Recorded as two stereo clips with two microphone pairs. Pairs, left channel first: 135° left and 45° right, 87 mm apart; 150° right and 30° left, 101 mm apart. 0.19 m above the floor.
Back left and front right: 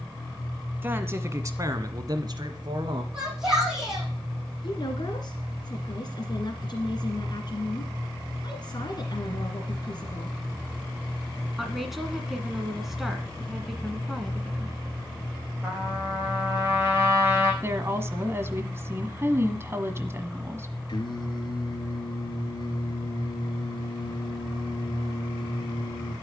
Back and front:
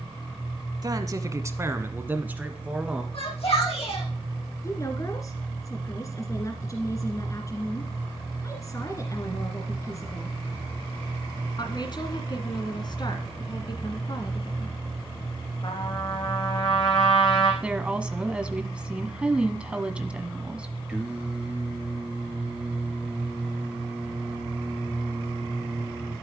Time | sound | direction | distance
0.8 | a man speaking | 15° left | 1.3 m
3.1 | a shout | 125° right | 8 m
4.6 | a woman speaking | 160° left | 2.0 m
11.6 | a woman speaking | 135° right | 1.7 m
15.6 | a trumpet | 110° right | 6.5 m
17.6 | a woman speaking | 35° right | 1.4 m
20.9 | singing | 110° left | 2.5 m